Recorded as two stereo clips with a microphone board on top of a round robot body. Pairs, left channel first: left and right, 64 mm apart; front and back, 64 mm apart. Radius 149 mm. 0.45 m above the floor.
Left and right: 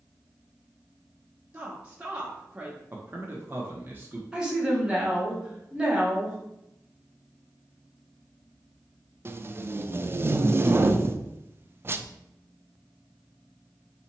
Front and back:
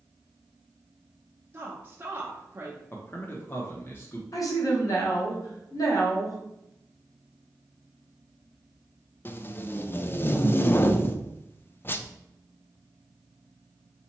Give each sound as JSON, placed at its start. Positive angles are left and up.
{"t": 1.5, "sound": "a woman speaking", "azimuth_deg": -150, "distance_m": 1.2}
{"t": 2.9, "sound": "a man speaking", "azimuth_deg": -45, "distance_m": 1.1}
{"t": 4.3, "sound": "a woman speaking", "azimuth_deg": -15, "distance_m": 1.9}
{"t": 9.2, "sound": "tape being pulled", "azimuth_deg": -50, "distance_m": 0.6}